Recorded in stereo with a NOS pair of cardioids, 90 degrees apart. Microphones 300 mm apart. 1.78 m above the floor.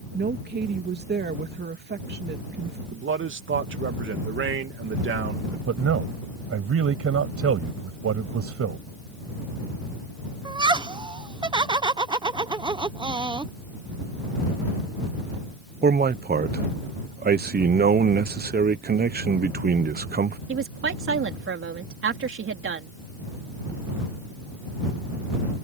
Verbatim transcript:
No Katie was there with her affectionate conf- Blood is thought to represent the rain and the down. But no, I really cannot tell you with what it was filled. For my part, I see no necessary connection between discomfort. He was quite silent for a moment after she had done.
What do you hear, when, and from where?
0.1 s a woman speaking: 35° right
2.9 s a man speaking: 40° right
5.7 s a man speaking: 50° right
10.4 s laughter: 15° right
15.8 s a man speaking: 30° right
20.5 s a woman speaking: 45° right